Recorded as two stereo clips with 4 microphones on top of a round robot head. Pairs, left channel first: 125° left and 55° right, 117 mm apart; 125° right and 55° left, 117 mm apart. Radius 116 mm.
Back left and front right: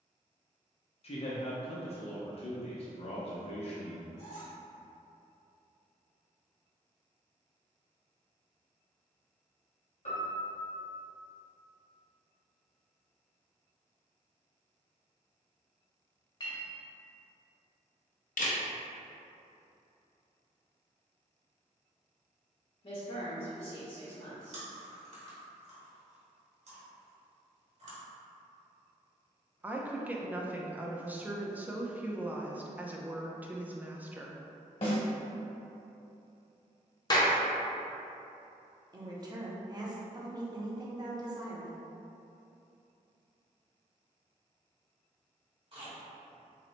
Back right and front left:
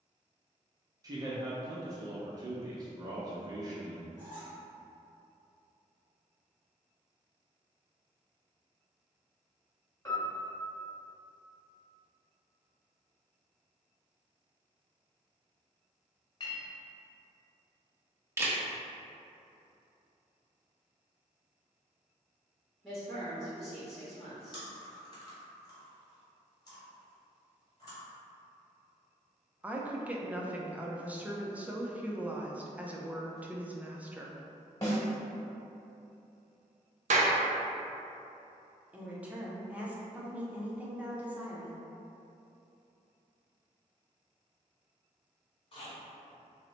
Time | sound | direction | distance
1.0 | a man speaking | 105° left | 0.6 m
4.2 | a squeak | 20° right | 1.5 m
10.1 | a piano | 165° left | 1.1 m
16.4 | a clink | straight behind | 1.1 m
18.4 | a camera shutter | 125° left | 0.6 m
22.8 | a woman speaking | 150° left | 1.1 m
24.5 | chewing | 75° right | 1.5 m
29.6 | a woman speaking | 5° right | 0.5 m
34.8 | a snare drum | 170° left | 1.2 m
37.1 | a clap | 70° left | 0.6 m
38.9 | a woman speaking | 20° right | 0.8 m
45.7 | chewing | 90° right | 1.2 m